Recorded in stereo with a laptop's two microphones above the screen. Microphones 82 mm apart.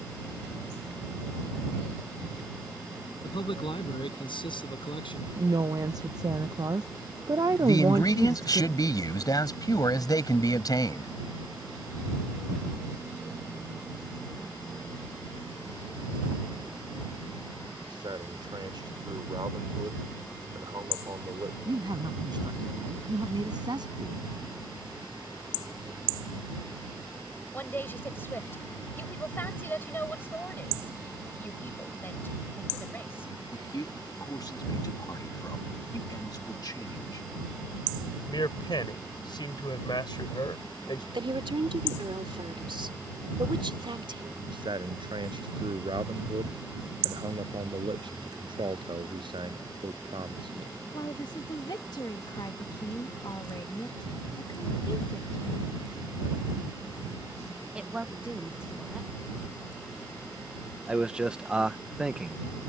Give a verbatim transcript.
The public library consists of a collection. No, answered Santa Claus, but I don't the want... The ingredients should be used as pure as they can be obtained. He sat entranced through Robin Hood and hung upon the lip. You have not constructed a lake, you have made a cesspool. One day she said to Swift, "You people fancy that you know what scorn is." You people meant a human race. But if courses are departed from, the ends will change. Mere panic seemed to have mastered her. Then he returned to the Earl Fergus. The witch thanked him. He sat entranced through Robin Hood and hung upon the lips of Sholto, who sang "Hope Promised." Why, this is the victory, cried the king, all radiant. A complete victory. It won't do, Miss Flora. I was just, uh, thinking.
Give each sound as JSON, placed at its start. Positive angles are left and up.
{"t": 3.2, "sound": "a man speaking", "side_deg": 85}
{"t": 5.4, "sound": "a woman speaking", "side_deg": -50}
{"t": 7.6, "sound": "a man speaking", "side_deg": 50}
{"t": 17.9, "sound": "a man speaking", "side_deg": -65}
{"t": 21.6, "sound": "a man speaking", "side_deg": -60}
{"t": 27.5, "sound": "a woman speaking", "side_deg": 25}
{"t": 33.5, "sound": "a man speaking", "side_deg": 50}
{"t": 38.3, "sound": "a man speaking", "side_deg": 65}
{"t": 41.1, "sound": "a woman speaking", "side_deg": -80}
{"t": 44.5, "sound": "a man speaking", "side_deg": -75}
{"t": 50.9, "sound": "a woman speaking", "side_deg": 60}
{"t": 57.8, "sound": "a woman speaking", "side_deg": -15}
{"t": 60.9, "sound": "a man speaking", "side_deg": -10}